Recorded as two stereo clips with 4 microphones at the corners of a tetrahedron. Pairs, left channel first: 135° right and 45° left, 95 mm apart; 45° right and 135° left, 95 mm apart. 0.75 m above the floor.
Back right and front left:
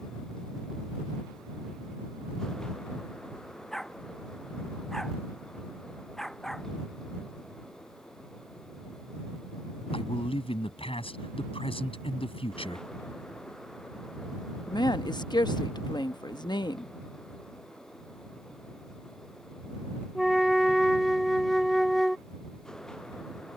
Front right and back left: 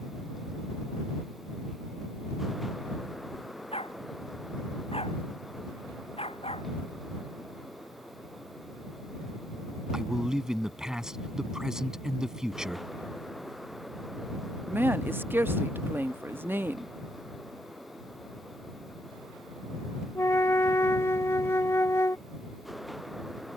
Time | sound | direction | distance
3.7 | a dog barking | 50° right | ?
9.9 | a man speaking | 140° right | ?
14.7 | a woman speaking | 160° right | ?
20.1 | a flute | 50° right | ?